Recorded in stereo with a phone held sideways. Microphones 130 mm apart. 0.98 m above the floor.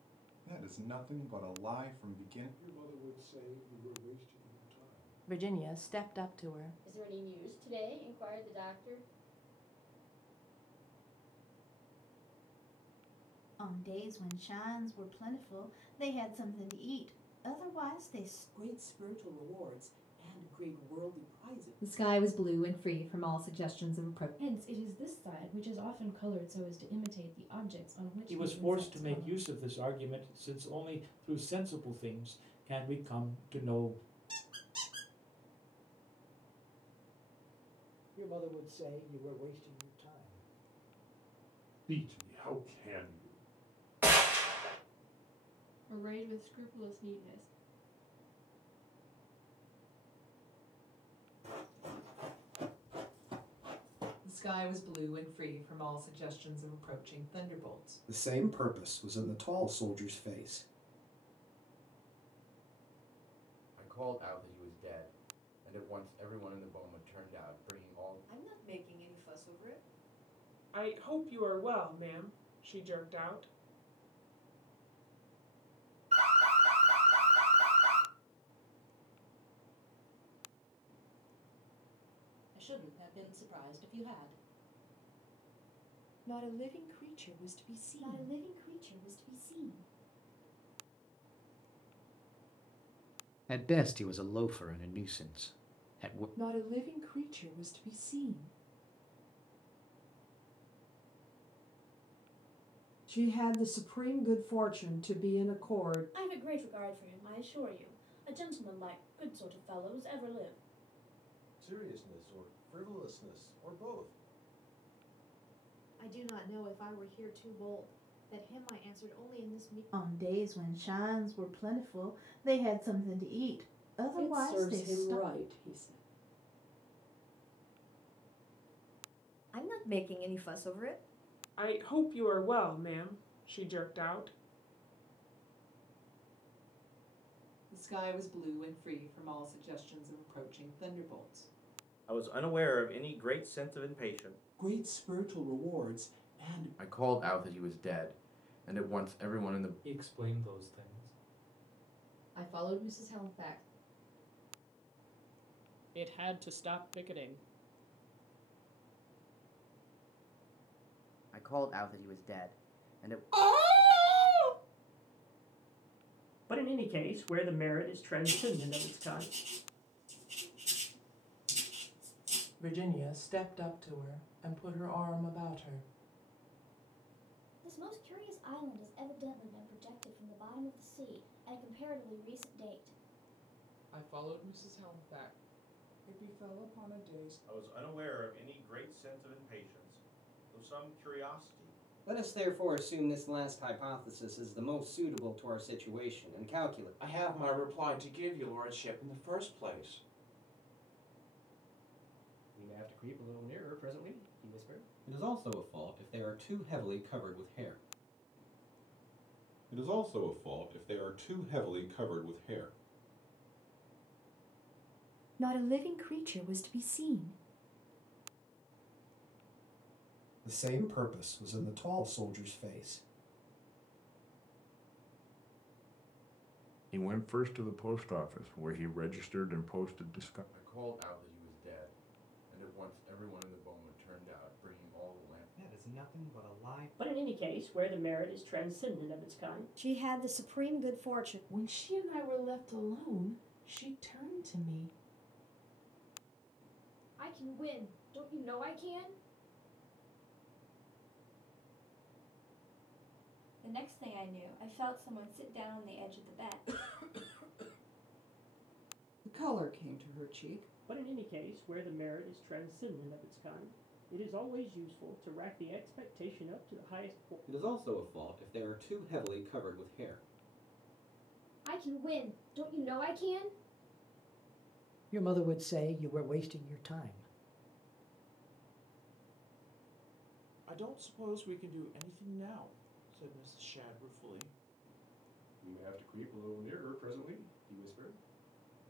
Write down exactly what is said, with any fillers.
That is nothing but a lie from beginning. Your mother would say you were wasting your time. Virginia stepped up to her. Is there any news today? Inquired the doctor. On days when shines were plentiful, they had something to eat. Otherwise, they great spiritual rewards and great worldly prizes. The sky was blue and free from all suggestions of approach. Hence, it is this side which is often colored so as to imitate the objects on which he was forced to make come. use of this argument, since only through sensible things can we come to know. Your mother would say you were wasting your time. Beat me, how can you? Arrayed with scrupulous neatness. The sky was blue and free from all suggestions of approaching thunderbolts. The same purpose was in the tall soldier's face. I called out that he was dead, and at once everyone in the boma turned out, bringing all... I'm not making any fuss over it. I hope you are well, ma'am, she jerked out. I shouldn't have been surprised if you had. Not a living creature was to be seen. Not a living creature was to be seen. At best, he was a loafer and a nuisance. At wo- Not a living creature was to be seen. She had the supreme good fortune to be in accord. I have a great regard for him, I assure you. A gentleman-like, good sort of fellow as ever lived. Seriousness or frivolousness or both. I do not know if I were here too bold. That him I answered only in this meeting. On days when shines were plentiful, they had something to eat. Otherwise, it serves they him st- right, he said. I'm not making any fuss over it. I hope you are well, ma'am, she jerked out. The sky was blue and free from all suggestions of approaching thunderbolts. I was unaware of any great sense of impatience. Great spiritual rewards, and... I called out that he was dead, and at once everyone in the... He explained those things. I followed Missus Halifax. It had to stop picketing. I called out that he was dead, and it... Oh! But in any case, where the merit is transcendent of its kind. Virginia stepped up to her and put her arm about her. This most curious island has evidently been projected from the bottom of the sea at a comparatively recent date. I followed Missus Halifax. It befell upon a day's... I was unaware of any great sense of impatience, though some curiosity. Let us therefore assume this last hypothesis is the most suitable to our situation, and calculate. I have my reply to give your lordship in the first place. We may have to creep a little nearer presently, he whispered. It is also a fault if they are too heavily covered with hair. It is also a fault if they are too heavily covered with hair. Not a living creature was to be seen. The same purpose was in the tall soldier's face. He went first to the post office, where he registered and posted the sky. I called out that he was dead, and at once everyone in the boma turned out, bringing all the lamp. That is nothing but a lie. But in any case, where the merit is transcendent of its kind. She had the supreme good fortune. When she and I were left alone, she turned to me. I can win. Don't you know I can? The next thing I knew, I felt someone sit down on the edge of the bed. The color came to her cheek. But in any case, where the merit is transcendent of its kind, it is always useful to rack the expectation up to the highest point. It is also a fault if they are too heavily covered with hair. I can win. Don't you know I can? Your mother would say you were wasting your time. I don't suppose we can do anything now, said Missus Shadd ruefully. We may have to creep a little nearer presently, he whispered.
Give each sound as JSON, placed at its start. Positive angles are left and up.
{"t": 0.5, "sound": "a man speaking", "side_deg": -50, "distance_m": 1.1}
{"t": 2.6, "sound": "a man speaking", "side_deg": -65, "distance_m": 2.5}
{"t": 5.3, "sound": "a woman speaking", "side_deg": 10, "distance_m": 0.7}
{"t": 6.8, "sound": "a woman speaking", "side_deg": -40, "distance_m": 2.5}
{"t": 13.6, "sound": "a woman speaking", "side_deg": 65, "distance_m": 1.4}
{"t": 18.6, "sound": "a woman speaking", "side_deg": -55, "distance_m": 1.8}
{"t": 21.8, "sound": "a woman speaking", "side_deg": 45, "distance_m": 0.7}
{"t": 24.4, "sound": "a woman speaking", "side_deg": -80, "distance_m": 1.6}
{"t": 28.3, "sound": "a man speaking", "side_deg": -65, "distance_m": 1.8}
{"t": 34.3, "sound": "a squeak", "side_deg": -40, "distance_m": 2.0}
{"t": 38.2, "sound": "a man speaking", "side_deg": -55, "distance_m": 2.0}
{"t": 41.9, "sound": "a man speaking", "side_deg": -40, "distance_m": 1.4}
{"t": 44.0, "sound": "a gunshot", "side_deg": -15, "distance_m": 1.4}
{"t": 45.9, "sound": "a woman speaking", "side_deg": -80, "distance_m": 2.0}
{"t": 51.4, "sound": "running footsteps", "side_deg": -60, "distance_m": 3.0}
{"t": 54.2, "sound": "a woman speaking", "side_deg": -45, "distance_m": 3.0}
{"t": 58.1, "sound": "a man speaking", "side_deg": -60, "distance_m": 1.6}
{"t": 63.8, "sound": "a man speaking", "side_deg": -65, "distance_m": 3.0}
{"t": 68.3, "sound": "a woman speaking", "side_deg": -70, "distance_m": 2.5}
{"t": 70.7, "sound": "a woman speaking", "side_deg": -55, "distance_m": 1.3}
{"t": 76.1, "sound": "an alarm", "side_deg": -70, "distance_m": 2.5}
{"t": 82.5, "sound": "a woman speaking", "side_deg": -60, "distance_m": 1.6}
{"t": 86.3, "sound": "a woman speaking", "side_deg": 60, "distance_m": 1.1}
{"t": 88.0, "sound": "a woman speaking", "side_deg": -45, "distance_m": 2.5}
{"t": 93.5, "sound": "a man speaking", "side_deg": 10, "distance_m": 0.5}
{"t": 96.4, "sound": "a woman speaking", "side_deg": -30, "distance_m": 1.8}
{"t": 103.1, "sound": "a woman speaking", "side_deg": 40, "distance_m": 0.9}
{"t": 106.1, "sound": "a woman speaking", "side_deg": -75, "distance_m": 3.0}
{"t": 111.6, "sound": "a man speaking", "side_deg": -45, "distance_m": 3.0}
{"t": 116.0, "sound": "a woman speaking", "side_deg": 40, "distance_m": 1.2}
{"t": 119.9, "sound": "a woman speaking", "side_deg": -25, "distance_m": 0.8}
{"t": 124.2, "sound": "a woman speaking", "side_deg": -45, "distance_m": 2.5}
{"t": 129.5, "sound": "a woman speaking", "side_deg": 15, "distance_m": 0.8}
{"t": 131.6, "sound": "a woman speaking", "side_deg": 40, "distance_m": 0.9}
{"t": 137.7, "sound": "a woman speaking", "side_deg": -65, "distance_m": 1.7}
{"t": 142.1, "sound": "a man speaking", "side_deg": 15, "distance_m": 0.8}
{"t": 144.6, "sound": "a woman speaking", "side_deg": -45, "distance_m": 1.9}
{"t": 146.8, "sound": "a man speaking", "side_deg": 0, "distance_m": 1.1}
{"t": 149.8, "sound": "a man speaking", "side_deg": -60, "distance_m": 2.5}
{"t": 152.3, "sound": "a woman speaking", "side_deg": -50, "distance_m": 3.0}
{"t": 155.9, "sound": "a woman speaking", "side_deg": -60, "distance_m": 0.5}
{"t": 161.3, "sound": "a man speaking", "side_deg": 25, "distance_m": 0.5}
{"t": 163.3, "sound": "a scream", "side_deg": -50, "distance_m": 1.0}
{"t": 166.5, "sound": "a man speaking", "side_deg": 20, "distance_m": 1.4}
{"t": 168.2, "sound": "writing", "side_deg": -70, "distance_m": 1.7}
{"t": 172.6, "sound": "a woman speaking", "side_deg": 10, "distance_m": 1.7}
{"t": 177.6, "sound": "a woman speaking", "side_deg": -50, "distance_m": 2.0}
{"t": 183.9, "sound": "a woman speaking", "side_deg": -55, "distance_m": 1.3}
{"t": 186.1, "sound": "a woman speaking", "side_deg": -45, "distance_m": 1.3}
{"t": 187.5, "sound": "a man speaking", "side_deg": -15, "distance_m": 2.0}
{"t": 192.1, "sound": "a man speaking", "side_deg": -55, "distance_m": 1.6}
{"t": 197.0, "sound": "a woman speaking", "side_deg": -55, "distance_m": 2.5}
{"t": 202.6, "sound": "a man speaking", "side_deg": -75, "distance_m": 2.0}
{"t": 205.1, "sound": "a man speaking", "side_deg": -75, "distance_m": 1.9}
{"t": 209.7, "sound": "a man speaking", "side_deg": -75, "distance_m": 2.0}
{"t": 215.4, "sound": "a woman speaking", "side_deg": -15, "distance_m": 0.8}
{"t": 220.4, "sound": "a man speaking", "side_deg": -80, "distance_m": 1.9}
{"t": 226.9, "sound": "a man speaking", "side_deg": 0, "distance_m": 0.7}
{"t": 230.5, "sound": "a man speaking", "side_deg": -70, "distance_m": 3.0}
{"t": 235.6, "sound": "a man speaking", "side_deg": -80, "distance_m": 3.0}
{"t": 237.0, "sound": "a man speaking", "side_deg": -40, "distance_m": 2.5}
{"t": 239.8, "sound": "a woman speaking", "side_deg": -70, "distance_m": 0.7}
{"t": 241.5, "sound": "a woman speaking", "side_deg": -80, "distance_m": 3.0}
{"t": 247.2, "sound": "a woman speaking", "side_deg": -40, "distance_m": 2.0}
{"t": 253.6, "sound": "a woman speaking", "side_deg": -55, "distance_m": 2.5}
{"t": 256.7, "sound": "a cough", "side_deg": 45, "distance_m": 1.0}
{"t": 259.2, "sound": "a woman speaking", "side_deg": -50, "distance_m": 1.1}
{"t": 260.9, "sound": "a man speaking", "side_deg": -60, "distance_m": 0.6}
{"t": 267.5, "sound": "a man speaking", "side_deg": -75, "distance_m": 2.5}
{"t": 271.6, "sound": "a woman speaking", "side_deg": -40, "distance_m": 2.0}
{"t": 275.1, "sound": "a man speaking", "side_deg": 0, "distance_m": 0.7}
{"t": 280.7, "sound": "a woman speaking", "side_deg": -65, "distance_m": 0.9}
{"t": 285.6, "sound": "a man speaking", "side_deg": -50, "distance_m": 2.0}